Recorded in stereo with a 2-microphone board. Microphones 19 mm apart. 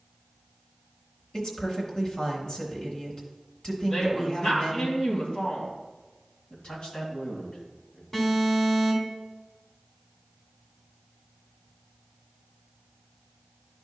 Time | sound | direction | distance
1.3 | a woman speaking | 40° left (ahead or behind) | 2.5 m
3.9 | a woman speaking | 70° left (ahead or behind) | 3 m
6.5 | a man speaking | 75° left (ahead or behind) | 2.5 m
8.1 | an alarm | 20° left (ahead or behind) | 2.5 m